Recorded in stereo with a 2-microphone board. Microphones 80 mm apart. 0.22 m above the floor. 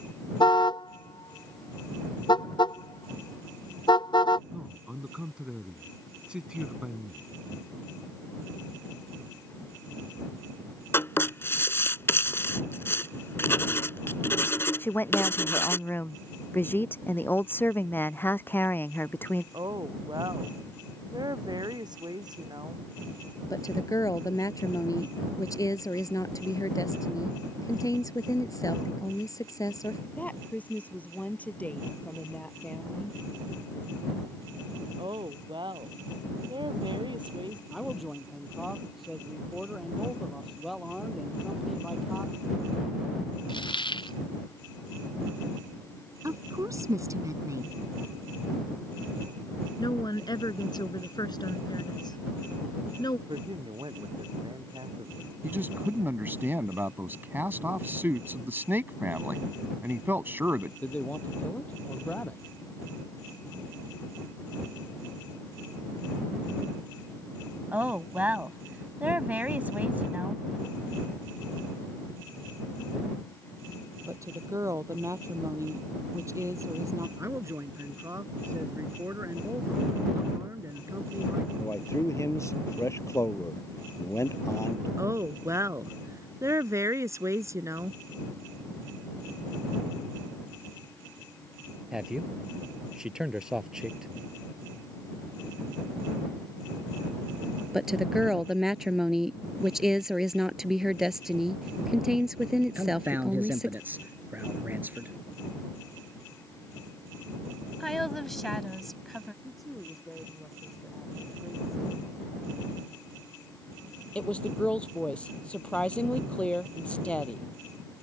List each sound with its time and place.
0.4 s a car horn: 75° left (ahead or behind)
4.5 s a man speaking: 10° right (ahead or behind)
10.9 s writing: 30° left (ahead or behind)
14.8 s a woman speaking: 25° left (ahead or behind)
19.5 s a woman speaking: 60° right (ahead or behind)
23.5 s a woman speaking: 45° left (ahead or behind)
30.2 s a woman speaking: 20° left (ahead or behind)
35.0 s a woman speaking: 80° right
37.7 s a man speaking: centre (ahead or behind)
43.5 s a dropped coin: 80° left
46.2 s a woman speaking: 45° right (ahead or behind)
49.8 s a woman speaking: 65° left (ahead or behind)
53.3 s a man speaking: 80° right
55.4 s a man speaking: 25° right (ahead or behind)
60.8 s a man speaking: 20° left (ahead or behind)
67.7 s a woman speaking: 20° right (ahead or behind)
74.1 s a woman speaking: 40° right (ahead or behind)
77.2 s a man speaking: 40° right (ahead or behind)
81.6 s a man speaking: 35° left (ahead or behind)
85.0 s a woman speaking: 40° right (ahead or behind)
91.9 s a man speaking: 10° right (ahead or behind)
97.7 s a woman speaking: 5° right (ahead or behind)
102.8 s a man speaking: 25° right (ahead or behind)
107.8 s a woman speaking: 5° left (ahead or behind)
109.4 s a woman speaking: centre (ahead or behind)
114.2 s a woman speaking: 15° left (ahead or behind)